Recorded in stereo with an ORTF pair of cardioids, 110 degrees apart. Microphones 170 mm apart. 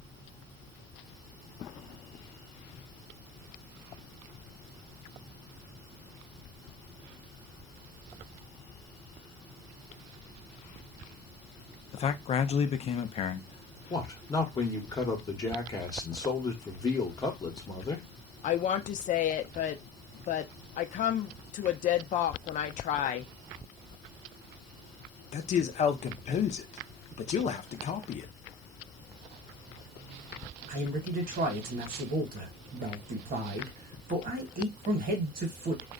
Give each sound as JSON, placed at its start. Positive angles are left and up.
{"t": 11.9, "sound": "a man speaking", "azimuth_deg": 35, "distance_m": 0.5}
{"t": 13.9, "sound": "a man speaking", "azimuth_deg": 25, "distance_m": 1.1}
{"t": 18.4, "sound": "a woman speaking", "azimuth_deg": 50, "distance_m": 0.6}
{"t": 25.3, "sound": "a man speaking", "azimuth_deg": 45, "distance_m": 0.7}
{"t": 30.7, "sound": "a man speaking", "azimuth_deg": -60, "distance_m": 1.3}